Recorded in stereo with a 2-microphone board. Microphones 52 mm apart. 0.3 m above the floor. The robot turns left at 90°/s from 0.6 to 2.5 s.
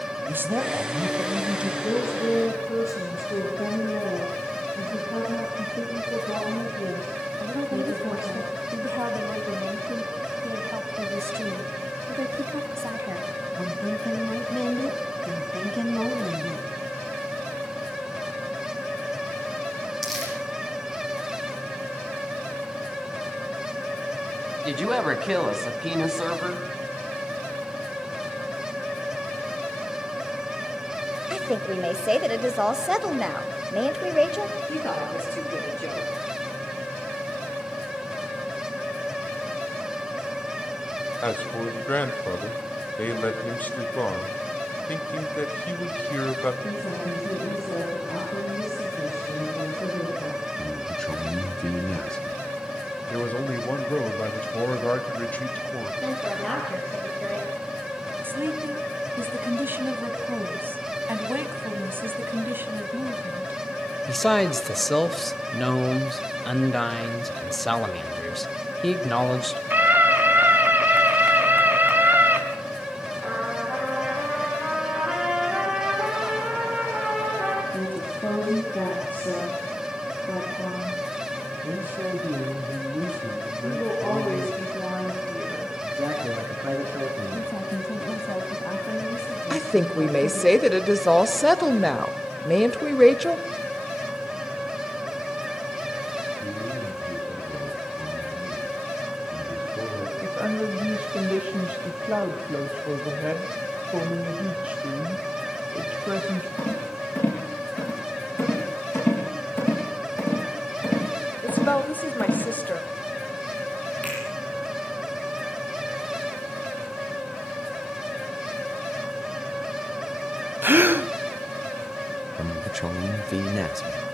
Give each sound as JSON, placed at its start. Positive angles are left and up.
{"t": 0.3, "sound": "a man speaking", "azimuth_deg": -60, "distance_m": 2.0}
{"t": 1.8, "sound": "a woman speaking", "azimuth_deg": 145, "distance_m": 5.0}
{"t": 7.4, "sound": "a woman speaking", "side_deg": -60, "distance_m": 3.0}
{"t": 13.6, "sound": "a woman speaking", "side_deg": 10, "distance_m": 3.0}
{"t": 20.0, "sound": "crumpling", "side_deg": 5, "distance_m": 8.0}
{"t": 24.6, "sound": "a woman speaking", "side_deg": -10, "distance_m": 1.8}
{"t": 31.3, "sound": "a woman speaking", "side_deg": -15, "distance_m": 1.1}
{"t": 34.7, "sound": "a woman speaking", "side_deg": 40, "distance_m": 6.0}
{"t": 41.2, "sound": "a man speaking", "side_deg": 30, "distance_m": 1.4}
{"t": 46.6, "sound": "a woman speaking", "side_deg": 80, "distance_m": 9.5}
{"t": 50.6, "sound": "a man speaking", "side_deg": 15, "distance_m": 3.5}
{"t": 53.1, "sound": "a man speaking", "side_deg": 25, "distance_m": 1.5}
{"t": 56.0, "sound": "a woman speaking", "side_deg": 15, "distance_m": 8.0}
{"t": 58.2, "sound": "a woman speaking", "side_deg": -40, "distance_m": 2.5}
{"t": 64.1, "sound": "a man speaking", "side_deg": 0, "distance_m": 1.0}
{"t": 69.7, "sound": "a scream", "side_deg": -35, "distance_m": 3.0}
{"t": 73.2, "sound": "a trumpet", "side_deg": -10, "distance_m": 7.5}
{"t": 77.7, "sound": "a woman speaking", "side_deg": 30, "distance_m": 7.0}
{"t": 81.6, "sound": "a man speaking", "side_deg": -35, "distance_m": 1.8}
{"t": 83.6, "sound": "a woman speaking", "side_deg": 20, "distance_m": 6.5}
{"t": 85.8, "sound": "a man speaking", "side_deg": -45, "distance_m": 4.0}
{"t": 87.3, "sound": "a woman speaking", "side_deg": 55, "distance_m": 2.5}
{"t": 89.5, "sound": "a woman speaking", "side_deg": -5, "distance_m": 1.0}
{"t": 96.4, "sound": "a man speaking", "side_deg": 25, "distance_m": 5.0}
{"t": 100.2, "sound": "a woman speaking", "side_deg": -25, "distance_m": 1.4}
{"t": 106.6, "sound": "a rattle", "side_deg": 45, "distance_m": 9.5}
{"t": 111.4, "sound": "a woman speaking", "side_deg": 30, "distance_m": 1.2}
{"t": 114.0, "sound": "a finger snap", "side_deg": 30, "distance_m": 10.0}
{"t": 120.6, "sound": "a gasp", "side_deg": -45, "distance_m": 0.7}
{"t": 122.4, "sound": "a man speaking", "side_deg": -10, "distance_m": 0.9}